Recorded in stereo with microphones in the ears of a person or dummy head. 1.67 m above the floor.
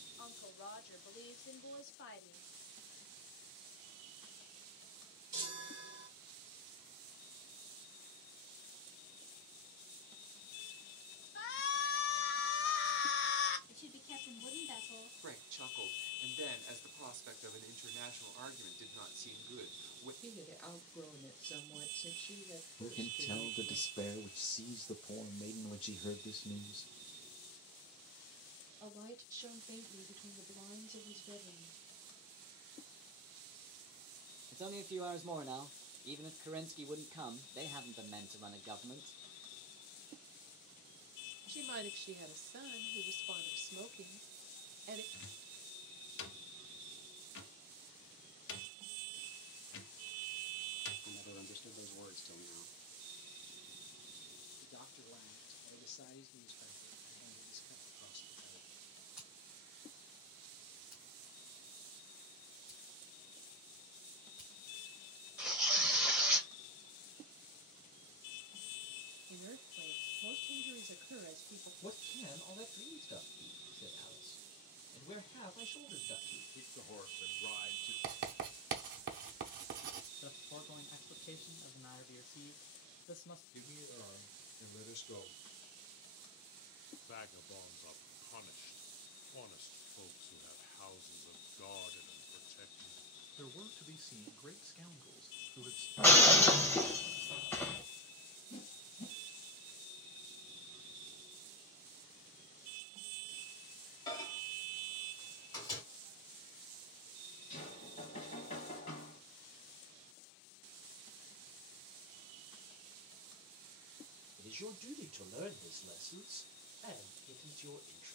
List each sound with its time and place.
0.2 s a woman speaking: 55° left (ahead or behind), 1.0 m
5.3 s a chime: 25° right (ahead or behind), 1.7 m
11.3 s a shout: 45° left (ahead or behind), 0.6 m
13.7 s a woman speaking: 25° left (ahead or behind), 2.5 m
15.2 s a woman speaking: 60° right (ahead or behind), 0.9 m
20.2 s a woman speaking: 5° left (ahead or behind), 1.7 m
22.8 s a man speaking: 30° left (ahead or behind), 0.8 m
28.8 s a woman speaking: 15° right (ahead or behind), 1.6 m
34.5 s a man speaking: 20° right (ahead or behind), 0.5 m
41.5 s a woman speaking: 55° right (ahead or behind), 0.8 m
45.1 s a cupboard door: 65° left (ahead or behind), 0.9 m
51.0 s a man speaking: 50° left (ahead or behind), 1.0 m
54.6 s a man speaking: 60° left (ahead or behind), 0.7 m
59.2 s scissors: 5° right (ahead or behind), 1.4 m
65.4 s tearing paper: 10° right (ahead or behind), 1.0 m
69.3 s a woman speaking: 75° right (ahead or behind), 0.7 m
71.8 s a man speaking: 30° left (ahead or behind), 2 m
76.5 s a man speaking: 45° left (ahead or behind), 0.8 m
78.0 s writing: 50° right (ahead or behind), 0.9 m
80.2 s a man speaking: 40° left (ahead or behind), 0.5 m
83.5 s a man speaking: 55° left (ahead or behind), 1.1 m
87.1 s a man speaking: 45° left (ahead or behind), 0.5 m
93.4 s a man speaking: centre (ahead or behind), 0.5 m
96.0 s breaking glass: 10° left (ahead or behind), 0.9 m
98.5 s a whoosh: 35° left (ahead or behind), 1.9 m
104.1 s a microwave: 25° left (ahead or behind), 2 m
107.5 s knocking: 35° left (ahead or behind), 1.8 m
114.4 s a man speaking: 35° right (ahead or behind), 1.3 m